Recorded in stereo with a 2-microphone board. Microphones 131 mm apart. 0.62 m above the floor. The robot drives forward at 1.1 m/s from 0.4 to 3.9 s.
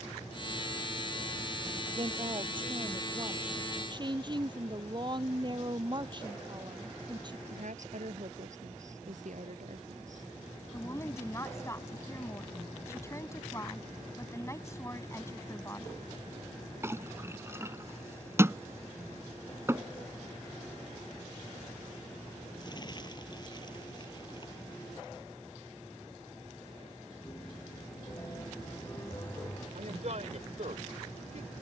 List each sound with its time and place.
1.9 s a woman speaking: 40° right (ahead or behind); by 7.4 s 35° right (ahead or behind)
7.5 s a woman speaking: 70° right (ahead or behind)
10.7 s a woman speaking: 20° left (ahead or behind)
16.8 s a clink: 20° right (ahead or behind)
22.6 s crumpling: 35° left (ahead or behind)
27.2 s a piano: 25° left (ahead or behind)
29.8 s a man speaking: 65° right (ahead or behind)